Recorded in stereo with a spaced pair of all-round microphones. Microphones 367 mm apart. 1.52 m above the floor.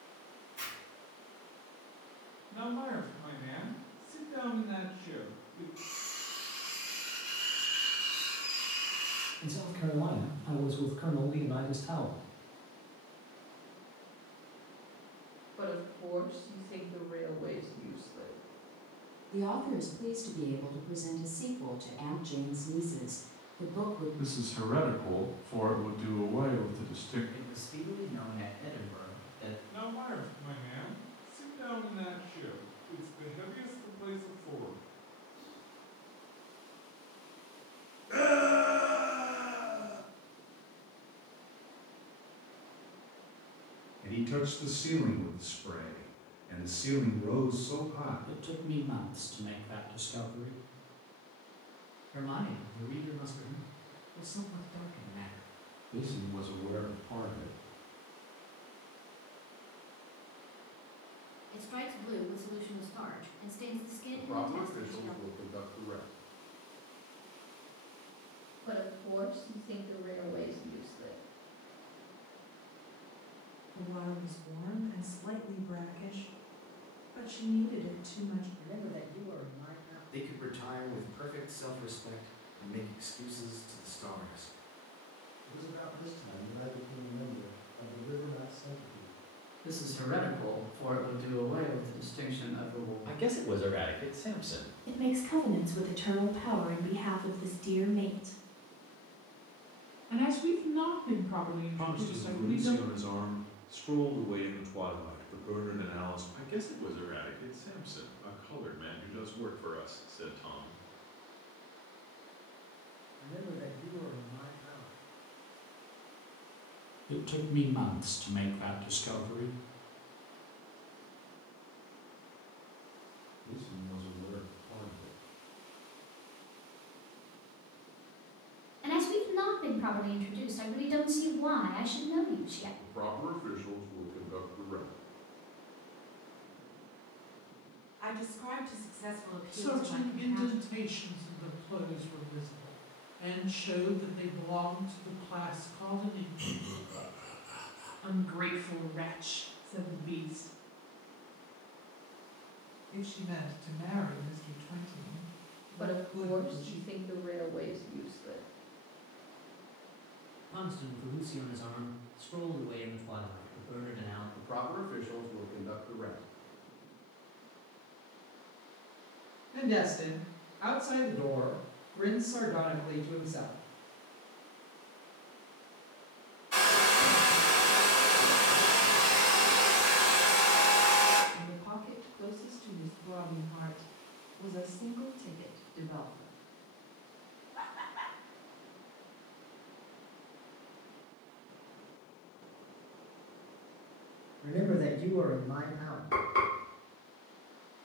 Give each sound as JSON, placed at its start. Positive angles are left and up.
{"t": 0.6, "sound": "a zipper", "side_deg": -30, "distance_m": 1.1}
{"t": 2.5, "sound": "a man speaking", "side_deg": -65, "distance_m": 0.7}
{"t": 5.8, "sound": "cutlery clinking", "side_deg": -30, "distance_m": 0.9}
{"t": 9.4, "sound": "a man speaking", "side_deg": -5, "distance_m": 1.5}
{"t": 15.6, "sound": "a woman speaking", "side_deg": 5, "distance_m": 1.0}
{"t": 19.3, "sound": "a woman speaking", "side_deg": -60, "distance_m": 1.2}
{"t": 24.2, "sound": "a man speaking", "side_deg": 0, "distance_m": 1.4}
{"t": 27.3, "sound": "a man speaking", "side_deg": 20, "distance_m": 1.5}
{"t": 29.7, "sound": "a man speaking", "side_deg": 15, "distance_m": 1.4}
{"t": 35.4, "sound": "whispering", "side_deg": 5, "distance_m": 0.9}
{"t": 38.1, "sound": "a shout", "side_deg": 40, "distance_m": 0.5}
{"t": 44.0, "sound": "a man speaking", "side_deg": 30, "distance_m": 0.9}
{"t": 48.2, "sound": "a man speaking", "side_deg": -15, "distance_m": 0.8}
{"t": 52.1, "sound": "a man speaking", "side_deg": 60, "distance_m": 1.5}
{"t": 55.9, "sound": "a man speaking", "side_deg": -60, "distance_m": 0.8}
{"t": 61.5, "sound": "a woman speaking", "side_deg": 50, "distance_m": 0.6}
{"t": 64.2, "sound": "a man speaking", "side_deg": 15, "distance_m": 0.7}
{"t": 68.7, "sound": "a woman speaking", "side_deg": -60, "distance_m": 0.9}
{"t": 73.8, "sound": "a woman speaking", "side_deg": 45, "distance_m": 0.9}
{"t": 78.6, "sound": "a man speaking", "side_deg": -10, "distance_m": 1.0}
{"t": 80.1, "sound": "a man speaking", "side_deg": 55, "distance_m": 1.5}
{"t": 85.5, "sound": "a man speaking", "side_deg": 40, "distance_m": 1.3}
{"t": 89.6, "sound": "a man speaking", "side_deg": 50, "distance_m": 1.4}
{"t": 93.0, "sound": "a man speaking", "side_deg": 5, "distance_m": 0.5}
{"t": 94.9, "sound": "a woman speaking", "side_deg": 20, "distance_m": 1.1}
{"t": 100.1, "sound": "a woman speaking", "side_deg": -55, "distance_m": 0.8}
{"t": 101.8, "sound": "a man speaking", "side_deg": -10, "distance_m": 0.5}
{"t": 106.3, "sound": "a man speaking", "side_deg": -45, "distance_m": 0.6}
{"t": 113.2, "sound": "a man speaking", "side_deg": -5, "distance_m": 0.6}
{"t": 117.1, "sound": "a man speaking", "side_deg": 65, "distance_m": 0.6}
{"t": 123.5, "sound": "a man speaking", "side_deg": 40, "distance_m": 0.6}
{"t": 128.8, "sound": "a woman speaking", "side_deg": 15, "distance_m": 1.5}
{"t": 132.8, "sound": "a man speaking", "side_deg": 10, "distance_m": 1.0}
{"t": 138.0, "sound": "a woman speaking", "side_deg": -60, "distance_m": 1.0}
{"t": 139.5, "sound": "a man speaking", "side_deg": 50, "distance_m": 0.7}
{"t": 146.4, "sound": "laughter", "side_deg": -10, "distance_m": 1.3}
{"t": 148.0, "sound": "a woman speaking", "side_deg": 75, "distance_m": 0.8}
{"t": 152.9, "sound": "a woman speaking", "side_deg": 10, "distance_m": 1.6}
{"t": 155.8, "sound": "a woman speaking", "side_deg": 5, "distance_m": 0.6}
{"t": 160.5, "sound": "a man speaking", "side_deg": 0, "distance_m": 1.6}
{"t": 164.3, "sound": "a man speaking", "side_deg": 20, "distance_m": 0.6}
{"t": 169.5, "sound": "a woman speaking", "side_deg": 45, "distance_m": 0.8}
{"t": 176.5, "sound": "a hair dryer", "side_deg": 55, "distance_m": 1.1}
{"t": 181.3, "sound": "a woman speaking", "side_deg": 20, "distance_m": 1.3}
{"t": 187.6, "sound": "laughter", "side_deg": 5, "distance_m": 0.9}
{"t": 194.4, "sound": "a man speaking", "side_deg": 5, "distance_m": 0.8}
{"t": 196.1, "sound": "frying", "side_deg": 35, "distance_m": 1.1}